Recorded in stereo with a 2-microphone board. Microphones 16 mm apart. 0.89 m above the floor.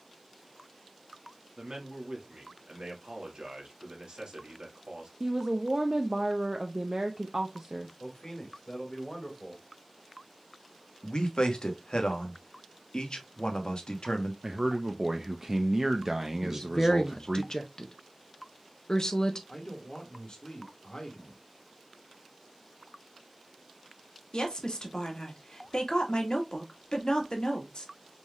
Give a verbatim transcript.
The men were with me, and they apologized for the necessity that caused... He was a warm admirer of the American officer. Oh, Phoenix, that'll be wonderful. We faced it head-on, each one of us determined. I heard of a boy who came near dying as the result very much of... dejected. Ursulette. I don't want no sleep. I don't. Yes, Mister Barnard. They got my notebook, but not the notes.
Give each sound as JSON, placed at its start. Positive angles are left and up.
{"t": 1.6, "sound": "a man speaking", "side_deg": -65, "distance_m": 1.6}
{"t": 5.2, "sound": "a woman speaking", "side_deg": -40, "distance_m": 0.5}
{"t": 8.0, "sound": "a man speaking", "side_deg": 35, "distance_m": 1.6}
{"t": 11.0, "sound": "a man speaking", "side_deg": 70, "distance_m": 1.1}
{"t": 14.4, "sound": "a man speaking", "side_deg": -20, "distance_m": 0.6}
{"t": 16.4, "sound": "a woman speaking", "side_deg": 40, "distance_m": 0.5}
{"t": 19.5, "sound": "a man speaking", "side_deg": 55, "distance_m": 1.7}
{"t": 24.3, "sound": "a woman speaking", "side_deg": 55, "distance_m": 1.3}